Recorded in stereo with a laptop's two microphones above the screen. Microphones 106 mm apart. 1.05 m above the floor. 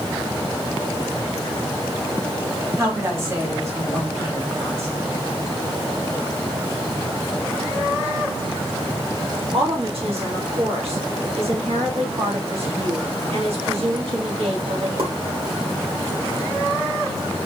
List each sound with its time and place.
2.8 s a woman speaking: 30° right (ahead or behind), 1.7 m
9.5 s a woman speaking: 70° right (ahead or behind), 1.8 m
15.0 s a pop: 60° right (ahead or behind), 1.5 m